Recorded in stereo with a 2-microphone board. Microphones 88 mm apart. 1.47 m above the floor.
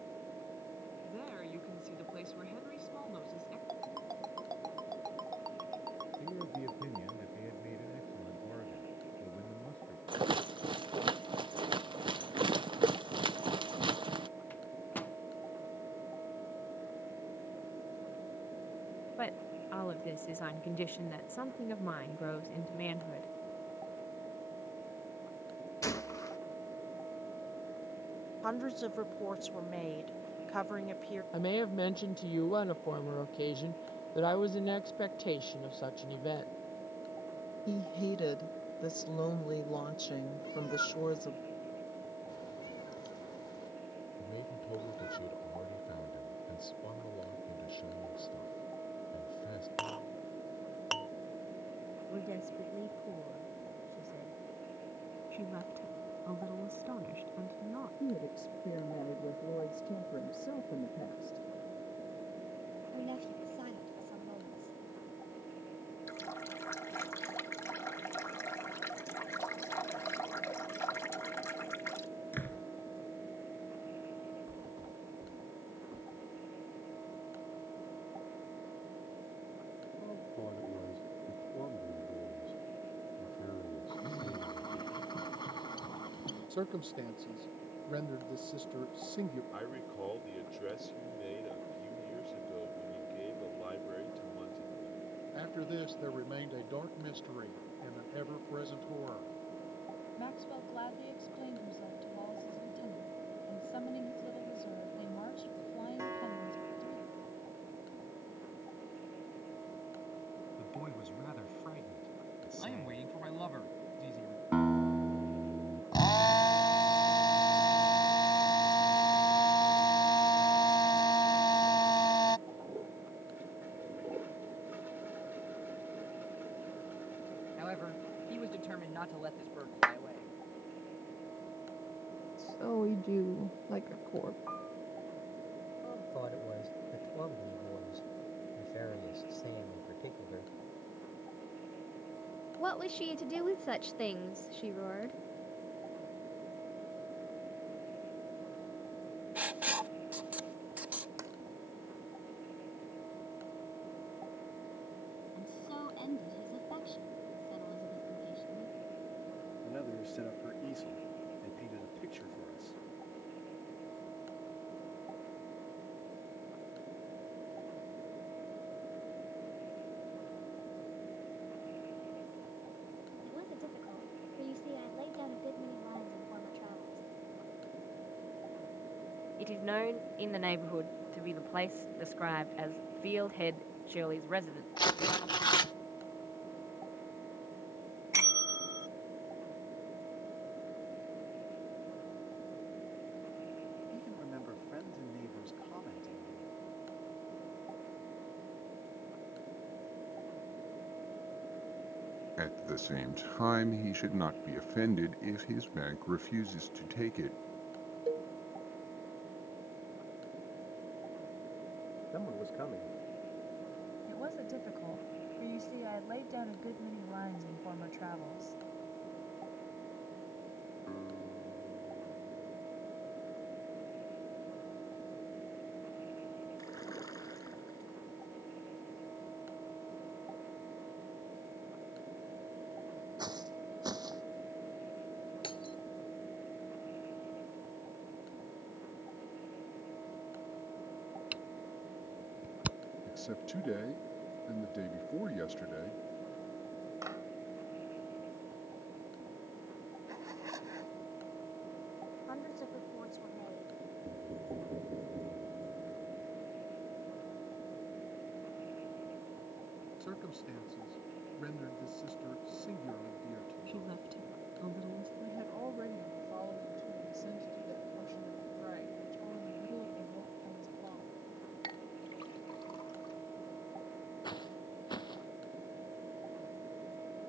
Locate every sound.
1.1 s a woman speaking: 10° right (ahead or behind)
3.7 s a ringtone: 45° right (ahead or behind)
6.2 s a man speaking: 15° left (ahead or behind)
10.1 s a rattle: 70° right (ahead or behind)
14.5 s a microwave: 20° left (ahead or behind)
19.2 s a woman speaking: 25° left (ahead or behind)
25.8 s a gunshot: 35° left (ahead or behind)
28.4 s a woman speaking: centre (ahead or behind)
31.3 s a woman speaking: 60° left (ahead or behind)
37.7 s a woman speaking: 55° left (ahead or behind)
40.4 s a cat meowing: 60° left (ahead or behind)
44.2 s a man speaking: 75° left (ahead or behind)
49.8 s a clink: 5° right (ahead or behind)
52.1 s a woman speaking: 35° right (ahead or behind)
55.3 s a woman speaking: 25° right (ahead or behind)
58.0 s a woman speaking: 70° left (ahead or behind)
62.9 s a woman speaking: 85° right
66.1 s a running tap: 30° left (ahead or behind)
72.3 s a door slam: 25° left (ahead or behind)
74.5 s a thud: 70° right (ahead or behind)
80.0 s a man speaking: 75° left (ahead or behind)
83.9 s a bird: 60° left (ahead or behind)
86.5 s a man speaking: 75° right (ahead or behind)
89.5 s a man speaking: centre (ahead or behind)
95.3 s a man speaking: 65° right (ahead or behind)
100.2 s a woman speaking: 90° left
106.0 s a guitar: 40° right (ahead or behind)
110.6 s a man speaking: 5° left (ahead or behind)
112.6 s a man speaking: 10° left (ahead or behind)
114.5 s a guitar: 15° right (ahead or behind)
115.9 s a drill: 55° left (ahead or behind)
122.5 s a toilet flushing: 25° right (ahead or behind)
127.6 s a man speaking: 20° right (ahead or behind)
129.8 s a clap: 5° right (ahead or behind)
132.4 s a woman speaking: 35° left (ahead or behind)
134.5 s a piano: 10° left (ahead or behind)
135.8 s a man speaking: 45° left (ahead or behind)
142.6 s a woman speaking: 10° left (ahead or behind)
149.3 s writing: 20° right (ahead or behind)
151.2 s tapping: 40° right (ahead or behind)
155.3 s a woman speaking: 65° left (ahead or behind)
159.6 s a man speaking: centre (ahead or behind)
173.2 s a woman speaking: 80° right
179.4 s a woman speaking: 25° right (ahead or behind)
184.8 s tearing paper: 60° left (ahead or behind)
188.1 s a bell: 35° right (ahead or behind)
193.9 s a man speaking: 10° right (ahead or behind)
202.4 s a man speaking: 30° right (ahead or behind)
208.1 s a cowbell: 75° right (ahead or behind)
212.1 s a man speaking: 35° left (ahead or behind)
214.1 s a woman speaking: 40° right (ahead or behind)
220.9 s a guitar: 45° left (ahead or behind)
226.6 s a splash: 45° left (ahead or behind)
233.2 s footsteps: 55° right (ahead or behind); by 234.2 s 50° right (ahead or behind)
235.4 s breaking glass: 85° left
241.3 s a camera shutter: 15° right (ahead or behind)
243.1 s a man speaking: centre (ahead or behind)
247.0 s a clap: 35° right (ahead or behind)
250.1 s a zipper: 40° right (ahead or behind)
252.3 s a woman speaking: 40° left (ahead or behind)
254.1 s knocking: 75° right (ahead or behind)
260.0 s a man speaking: 10° right (ahead or behind)
263.7 s a woman speaking: 80° right
265.2 s a woman speaking: 45° right (ahead or behind)
271.6 s a clink: 75° left (ahead or behind)
274.2 s footsteps: 55° left (ahead or behind)